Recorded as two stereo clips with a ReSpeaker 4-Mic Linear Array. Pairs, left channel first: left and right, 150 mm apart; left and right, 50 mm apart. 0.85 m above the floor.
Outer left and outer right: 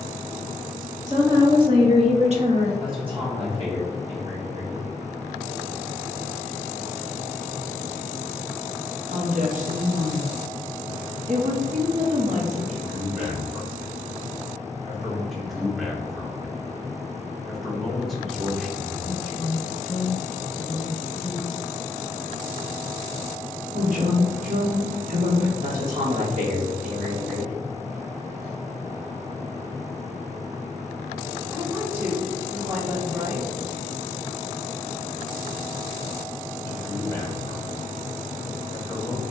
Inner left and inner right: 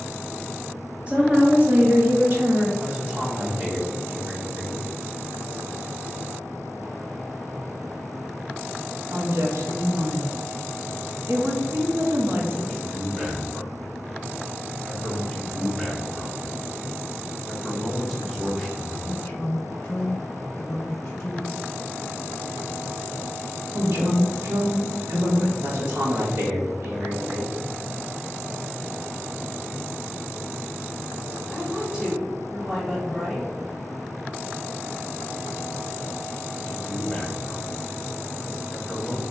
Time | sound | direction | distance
1.1 | a woman speaking | 25° right (ahead or behind) | 1.9 m
2.8 | a man speaking | 35° right (ahead or behind) | 1.5 m
9.1 | a woman speaking | 55° right (ahead or behind) | 0.7 m
12.7 | a man speaking | centre (ahead or behind) | 1.7 m
15.3 | a man speaking | centre (ahead or behind) | 1.0 m
19.1 | a man speaking | 50° left (ahead or behind) | 0.6 m
23.7 | a man speaking | 75° right (ahead or behind) | 1.4 m
25.6 | a man speaking | 55° right (ahead or behind) | 0.9 m
31.5 | a woman speaking | 15° right (ahead or behind) | 1.7 m
36.7 | a man speaking | 20° left (ahead or behind) | 1.2 m